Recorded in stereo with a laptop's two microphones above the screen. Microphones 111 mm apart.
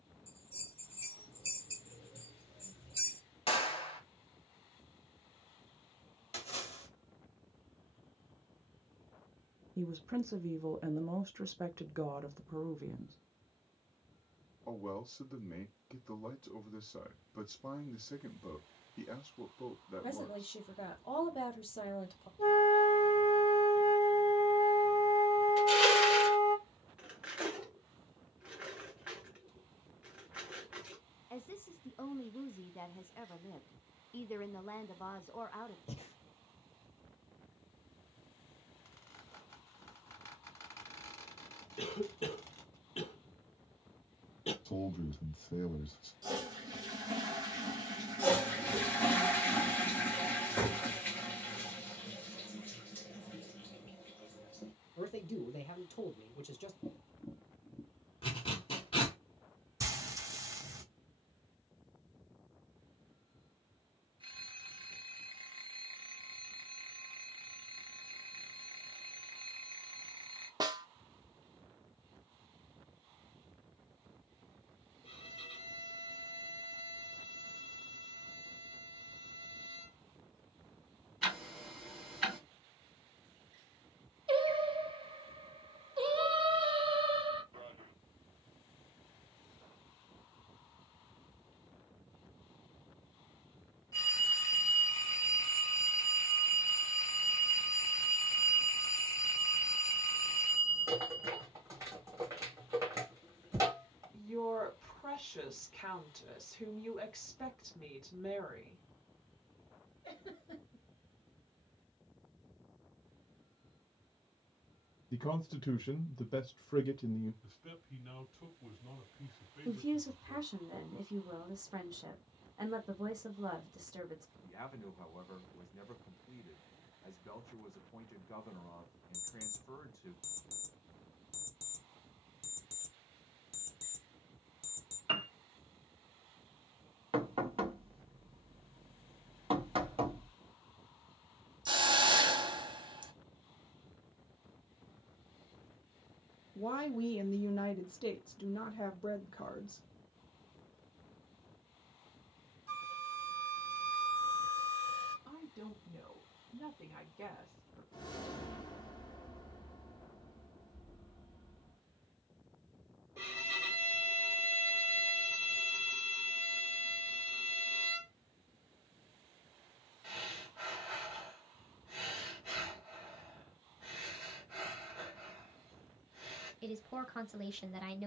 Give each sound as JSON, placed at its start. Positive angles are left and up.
{"t": 0.3, "sound": "a bell", "side_deg": 55, "distance_m": 1.3}
{"t": 3.5, "sound": "a clap", "side_deg": 60, "distance_m": 0.9}
{"t": 6.3, "sound": "a splash", "side_deg": 70, "distance_m": 1.6}
{"t": 9.8, "sound": "a woman speaking", "side_deg": -25, "distance_m": 0.7}
{"t": 14.7, "sound": "a man speaking", "side_deg": 10, "distance_m": 0.8}
{"t": 20.0, "sound": "a woman speaking", "side_deg": 55, "distance_m": 1.0}
{"t": 22.4, "sound": "a flute", "side_deg": 60, "distance_m": 0.9}
{"t": 25.6, "sound": "crushing", "side_deg": -5, "distance_m": 1.8}
{"t": 27.0, "sound": "cutlery clinking", "side_deg": -10, "distance_m": 0.9}
{"t": 31.3, "sound": "a woman speaking", "side_deg": 20, "distance_m": 0.5}
{"t": 35.9, "sound": "breathing", "side_deg": 70, "distance_m": 0.5}
{"t": 38.9, "sound": "a squeak", "side_deg": 25, "distance_m": 1.0}
{"t": 41.8, "sound": "a cough", "side_deg": 70, "distance_m": 0.8}
{"t": 44.6, "sound": "a man speaking", "side_deg": 55, "distance_m": 1.1}
{"t": 46.2, "sound": "a toilet flushing", "side_deg": -35, "distance_m": 0.8}
{"t": 48.2, "sound": "a toilet flushing", "side_deg": 15, "distance_m": 0.8}
{"t": 55.0, "sound": "a man speaking", "side_deg": 75, "distance_m": 0.9}
{"t": 56.8, "sound": "tapping", "side_deg": 35, "distance_m": 0.5}
{"t": 58.2, "sound": "a zipper", "side_deg": 55, "distance_m": 1.4}
{"t": 59.8, "sound": "frying", "side_deg": -30, "distance_m": 0.6}
{"t": 64.2, "sound": "a phone ringing", "side_deg": -50, "distance_m": 0.8}
{"t": 70.6, "sound": "a snare drum", "side_deg": -35, "distance_m": 0.6}
{"t": 75.0, "sound": "a violin", "side_deg": 55, "distance_m": 0.9}
{"t": 81.2, "sound": "ticking", "side_deg": 0, "distance_m": 2.0}
{"t": 84.3, "sound": "singing", "side_deg": -50, "distance_m": 0.6}
{"t": 87.5, "sound": "a man speaking", "side_deg": -55, "distance_m": 0.9}
{"t": 93.9, "sound": "a phone ringing", "side_deg": 30, "distance_m": 1.3}
{"t": 100.9, "sound": "a rattle", "side_deg": -30, "distance_m": 1.7}
{"t": 104.1, "sound": "a woman speaking", "side_deg": 5, "distance_m": 1.4}
{"t": 110.0, "sound": "a giggle", "side_deg": 45, "distance_m": 1.4}
{"t": 115.1, "sound": "a man speaking", "side_deg": 40, "distance_m": 0.5}
{"t": 117.4, "sound": "a man speaking", "side_deg": -5, "distance_m": 2.0}
{"t": 119.7, "sound": "a woman speaking", "side_deg": -35, "distance_m": 0.8}
{"t": 124.4, "sound": "a man speaking", "side_deg": 30, "distance_m": 0.9}
{"t": 129.1, "sound": "an alarm clock", "side_deg": -70, "distance_m": 0.8}
{"t": 135.1, "sound": "a piano", "side_deg": -45, "distance_m": 1.0}
{"t": 137.1, "sound": "knocking", "side_deg": -60, "distance_m": 0.7}
{"t": 141.7, "sound": "a hiss", "side_deg": -45, "distance_m": 0.5}
{"t": 146.6, "sound": "a woman speaking", "side_deg": 45, "distance_m": 0.7}
{"t": 152.7, "sound": "a flute", "side_deg": 60, "distance_m": 1.5}
{"t": 155.2, "sound": "a woman speaking", "side_deg": 0, "distance_m": 1.2}
{"t": 157.9, "sound": "a whoosh", "side_deg": 40, "distance_m": 0.8}
{"t": 163.2, "sound": "a violin", "side_deg": -25, "distance_m": 1.3}
{"t": 170.0, "sound": "breathing", "side_deg": -5, "distance_m": 1.8}
{"t": 176.6, "sound": "a woman speaking", "side_deg": -5, "distance_m": 0.8}